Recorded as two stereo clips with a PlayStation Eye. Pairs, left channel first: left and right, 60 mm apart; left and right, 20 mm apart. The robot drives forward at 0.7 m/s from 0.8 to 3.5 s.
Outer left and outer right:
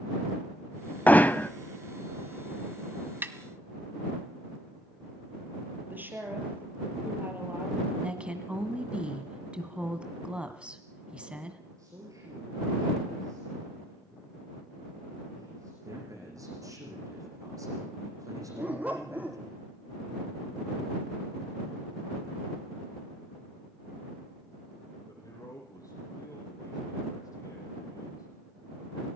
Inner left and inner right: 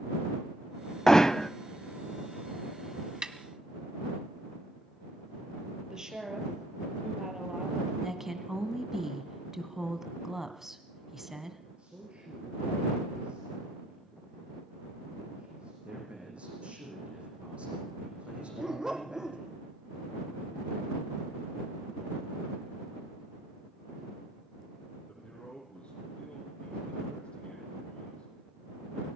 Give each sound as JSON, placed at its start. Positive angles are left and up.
{"t": 1.1, "sound": "hammering", "side_deg": 30, "distance_m": 0.8}
{"t": 3.2, "sound": "a snare drum", "side_deg": -40, "distance_m": 1.4}
{"t": 5.9, "sound": "a woman speaking", "side_deg": -35, "distance_m": 4.5}
{"t": 8.0, "sound": "a woman speaking", "side_deg": -20, "distance_m": 1.9}
{"t": 11.8, "sound": "a man speaking", "side_deg": -70, "distance_m": 4.5}
{"t": 15.8, "sound": "a man speaking", "side_deg": -75, "distance_m": 9.0}
{"t": 18.4, "sound": "a dog barking", "side_deg": -30, "distance_m": 3.0}
{"t": 25.1, "sound": "a man speaking", "side_deg": 65, "distance_m": 6.0}